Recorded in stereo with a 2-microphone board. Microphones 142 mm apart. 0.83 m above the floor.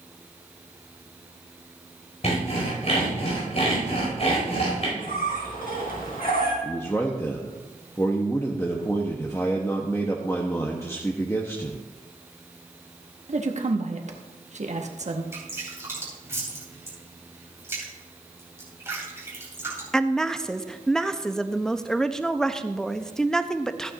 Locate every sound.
2.2 s sawing: 55° left (ahead or behind), 4.5 m
5.0 s a squeak: 75° left (ahead or behind), 3 m
6.6 s a man speaking: 15° left (ahead or behind), 0.8 m
13.3 s a woman speaking: 55° right (ahead or behind), 1.2 m
15.3 s dripping: 20° right (ahead or behind), 3.5 m
19.9 s a woman speaking: 5° left (ahead or behind), 0.5 m